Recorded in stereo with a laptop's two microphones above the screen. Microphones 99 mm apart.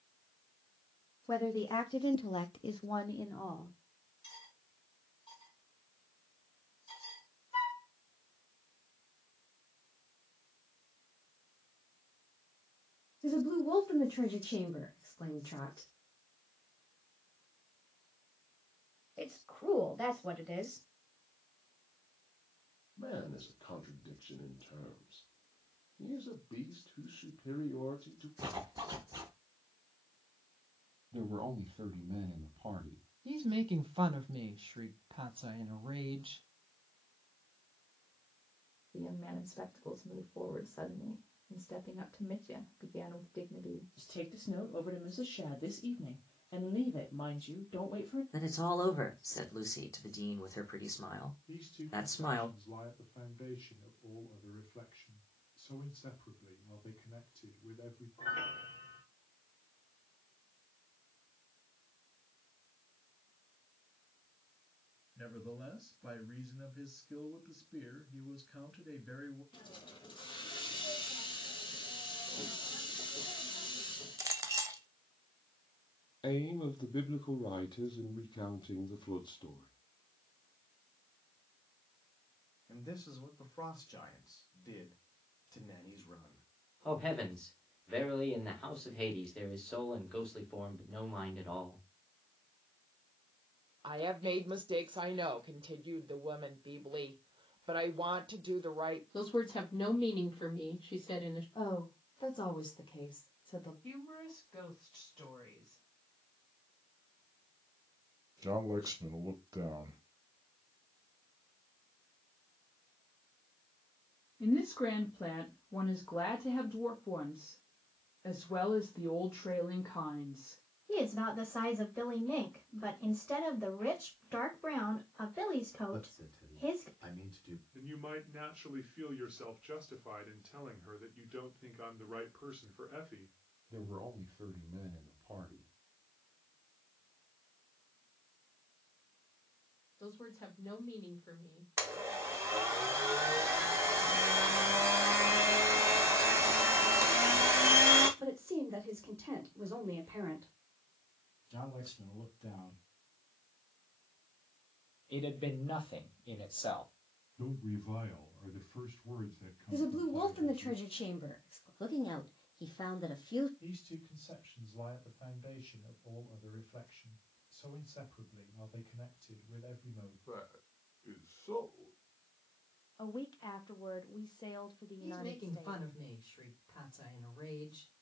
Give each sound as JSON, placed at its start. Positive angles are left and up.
{"t": 1.3, "sound": "a woman speaking", "side_deg": 35, "distance_m": 0.9}
{"t": 4.2, "sound": "cutlery clinking", "side_deg": 70, "distance_m": 2.5}
{"t": 7.5, "sound": "a flute", "side_deg": 80, "distance_m": 1.1}
{"t": 13.2, "sound": "a woman speaking", "side_deg": 45, "distance_m": 0.7}
{"t": 19.2, "sound": "a woman speaking", "side_deg": 0, "distance_m": 1.0}
{"t": 23.0, "sound": "a man speaking", "side_deg": 50, "distance_m": 1.0}
{"t": 28.4, "sound": "a zipper", "side_deg": -40, "distance_m": 0.6}
{"t": 31.1, "sound": "a man speaking", "side_deg": -60, "distance_m": 0.7}
{"t": 33.2, "sound": "a woman speaking", "side_deg": -65, "distance_m": 0.5}
{"t": 38.9, "sound": "a woman speaking", "side_deg": 25, "distance_m": 1.1}
{"t": 44.0, "sound": "a woman speaking", "side_deg": 50, "distance_m": 0.9}
{"t": 48.3, "sound": "a man speaking", "side_deg": 35, "distance_m": 1.0}
{"t": 51.5, "sound": "a man speaking", "side_deg": 60, "distance_m": 1.8}
{"t": 58.2, "sound": "a piano", "side_deg": 75, "distance_m": 2.0}
{"t": 65.2, "sound": "a man speaking", "side_deg": 10, "distance_m": 1.8}
{"t": 69.5, "sound": "a hiss", "side_deg": 55, "distance_m": 0.7}
{"t": 74.2, "sound": "a clink", "side_deg": -30, "distance_m": 0.6}
{"t": 76.2, "sound": "a man speaking", "side_deg": 50, "distance_m": 0.9}
{"t": 82.7, "sound": "a man speaking", "side_deg": 40, "distance_m": 1.0}
{"t": 86.8, "sound": "a man speaking", "side_deg": 10, "distance_m": 1.2}
{"t": 93.8, "sound": "a woman speaking", "side_deg": -55, "distance_m": 0.5}
{"t": 99.1, "sound": "a woman speaking", "side_deg": 55, "distance_m": 1.3}
{"t": 101.5, "sound": "a woman speaking", "side_deg": 55, "distance_m": 0.8}
{"t": 103.8, "sound": "a woman speaking", "side_deg": 20, "distance_m": 1.3}
{"t": 108.4, "sound": "a man speaking", "side_deg": -35, "distance_m": 0.7}
{"t": 114.4, "sound": "a woman speaking", "side_deg": 30, "distance_m": 0.7}
{"t": 120.9, "sound": "a woman speaking", "side_deg": 15, "distance_m": 1.1}
{"t": 125.9, "sound": "a man speaking", "side_deg": 60, "distance_m": 2.5}
{"t": 127.7, "sound": "a man speaking", "side_deg": -10, "distance_m": 0.9}
{"t": 133.7, "sound": "a man speaking", "side_deg": -30, "distance_m": 0.9}
{"t": 140.0, "sound": "a woman speaking", "side_deg": 30, "distance_m": 1.3}
{"t": 141.8, "sound": "a blender", "side_deg": -25, "distance_m": 0.6}
{"t": 148.2, "sound": "a woman speaking", "side_deg": -25, "distance_m": 1.0}
{"t": 151.5, "sound": "a man speaking", "side_deg": 65, "distance_m": 2.5}
{"t": 155.1, "sound": "a man speaking", "side_deg": 60, "distance_m": 0.8}
{"t": 157.4, "sound": "a man speaking", "side_deg": 55, "distance_m": 2.0}
{"t": 159.7, "sound": "a woman speaking", "side_deg": 70, "distance_m": 0.9}
{"t": 161.8, "sound": "a woman speaking", "side_deg": 45, "distance_m": 0.8}
{"t": 163.6, "sound": "a man speaking", "side_deg": 70, "distance_m": 2.0}
{"t": 170.3, "sound": "a man speaking", "side_deg": 25, "distance_m": 1.0}
{"t": 173.0, "sound": "a woman speaking", "side_deg": 45, "distance_m": 0.5}
{"t": 175.0, "sound": "a woman speaking", "side_deg": 50, "distance_m": 1.9}